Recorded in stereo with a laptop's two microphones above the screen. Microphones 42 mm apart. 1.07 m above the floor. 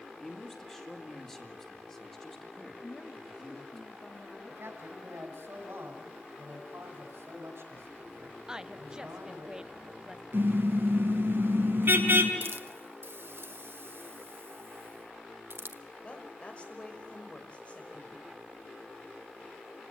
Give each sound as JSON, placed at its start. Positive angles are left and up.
{"t": 0.2, "sound": "a man speaking", "side_deg": 10, "distance_m": 2.5}
{"t": 2.8, "sound": "a woman speaking", "side_deg": 30, "distance_m": 1.6}
{"t": 4.5, "sound": "a man speaking", "side_deg": -75, "distance_m": 7.0}
{"t": 8.5, "sound": "a woman speaking", "side_deg": -15, "distance_m": 0.7}
{"t": 10.3, "sound": "a car horn", "side_deg": -60, "distance_m": 5.5}
{"t": 12.4, "sound": "a hiss", "side_deg": -65, "distance_m": 1.0}
{"t": 16.0, "sound": "a woman speaking", "side_deg": 30, "distance_m": 5.5}